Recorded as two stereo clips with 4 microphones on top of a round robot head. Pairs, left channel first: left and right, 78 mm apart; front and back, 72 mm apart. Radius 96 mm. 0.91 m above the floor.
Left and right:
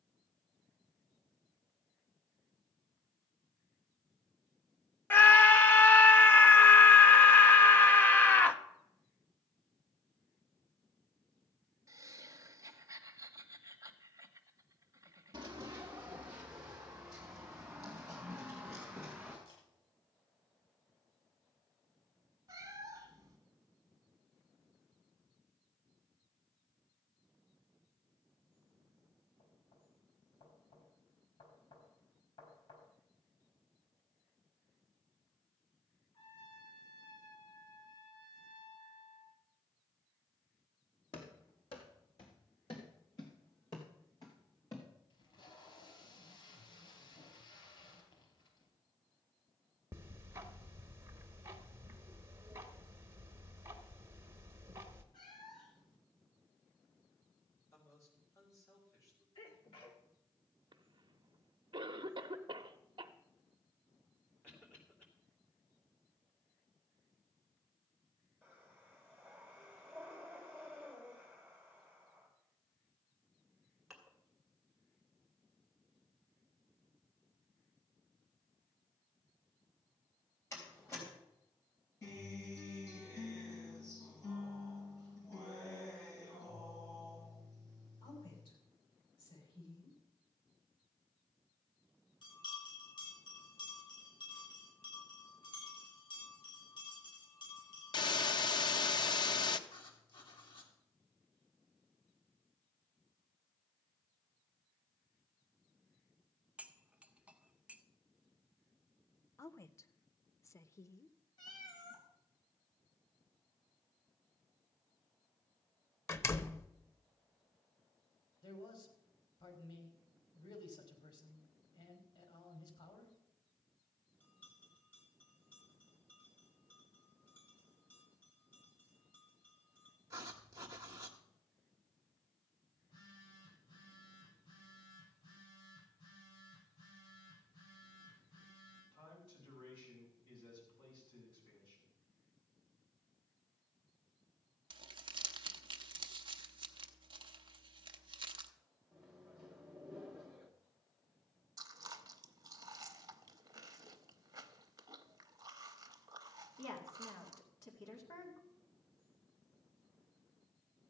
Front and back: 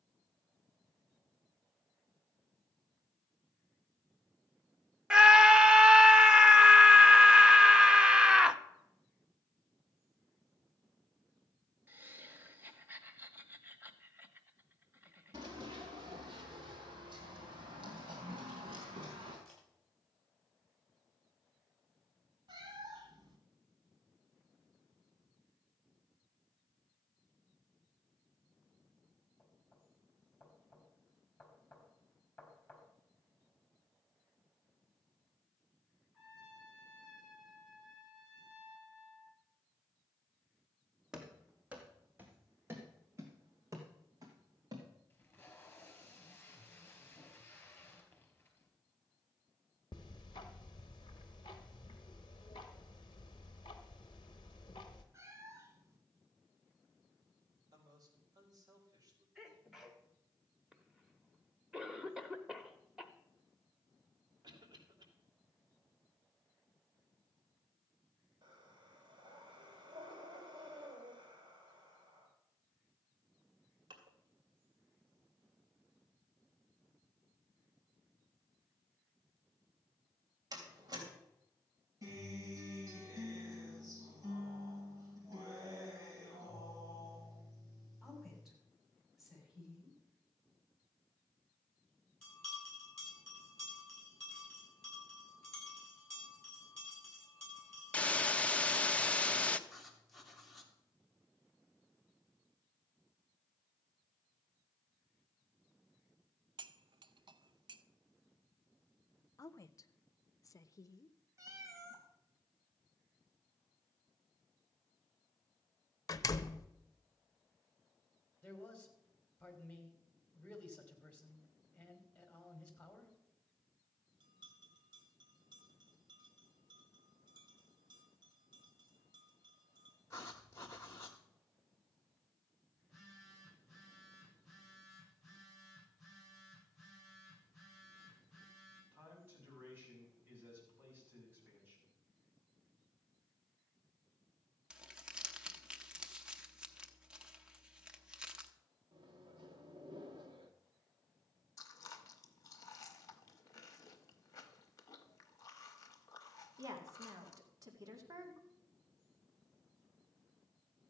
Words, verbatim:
A most unselfish little thing. I'll wait, said he. I'll wait, said he. There was, pardon me, really such a person, and at all in his power? Time to duration is as place to expansion. Yes, now, t- to Petersburg?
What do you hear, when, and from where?
5.1 s a scream: 115° left, 0.8 m
11.9 s laughter: 125° right, 1.2 m
15.3 s running footsteps: 135° right, 1.0 m; by 19.4 s straight behind, 3.5 m
19.4 s a camera shutter: 85° left, 9.5 m
22.5 s a cat meowing: 145° right, 1.3 m
29.4 s knocking: 80° left, 4.5 m
36.1 s a trumpet: 95° left, 6 m
41.1 s running footsteps: 100° left, 2 m; by 44.9 s 150° left, 3 m
45.1 s tape being pulled: 65° left, 3.5 m
49.9 s ticking: 40° right, 0.8 m
55.1 s a cat meowing: 135° left, 1.5 m
57.7 s a man speaking: 145° left, 4.5 m
59.4 s a sneeze: 95° left, 3 m
60.7 s a cough: 95° right, 0.9 m
64.4 s a cough: 165° left, 3 m
68.4 s breathing: 170° left, 3 m
73.9 s dishes clattering: straight behind, 2 m
80.5 s a door slam: 150° left, 3.5 m
82.0 s a guitar: 140° left, 8 m
88.0 s a woman speaking: 95° left, 6.5 m
92.2 s a bell: 80° left, 8 m
97.9 s a hiss: 70° left, 0.8 m
99.7 s writing: 90° left, 2.5 m
106.6 s cutlery clinking: 165° right, 0.5 m
109.4 s a woman speaking: 40° left, 0.8 m
111.4 s a cat meowing: 135° left, 2 m
116.1 s a door slam: 35° left, 0.9 m
118.4 s a man speaking: 75° left, 3 m
124.2 s a bell: 165° left, 1.7 m
130.1 s writing: 65° right, 0.6 m
132.8 s a phone buzzing: 90° left, 8 m
138.9 s a man speaking: 120° left, 6 m
144.7 s crumpling: 100° right, 0.6 m
148.9 s a microwave: 175° right, 1.3 m
151.6 s chewing: 50° right, 0.8 m
156.6 s a woman speaking: 140° left, 2.5 m